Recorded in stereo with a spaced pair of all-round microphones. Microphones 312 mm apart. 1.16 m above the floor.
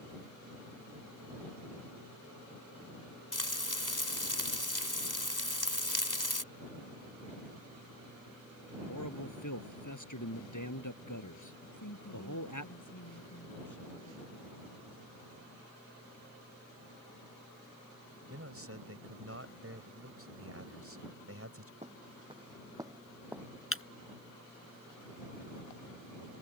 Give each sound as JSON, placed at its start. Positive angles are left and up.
{"t": 3.3, "sound": "frying", "side_deg": 75}
{"t": 8.9, "sound": "a man speaking", "side_deg": 70}
{"t": 11.7, "sound": "a woman speaking", "side_deg": 75}
{"t": 18.3, "sound": "a man speaking", "side_deg": -45}
{"t": 21.8, "sound": "footsteps", "side_deg": -20}
{"t": 23.7, "sound": "breaking glass", "side_deg": 40}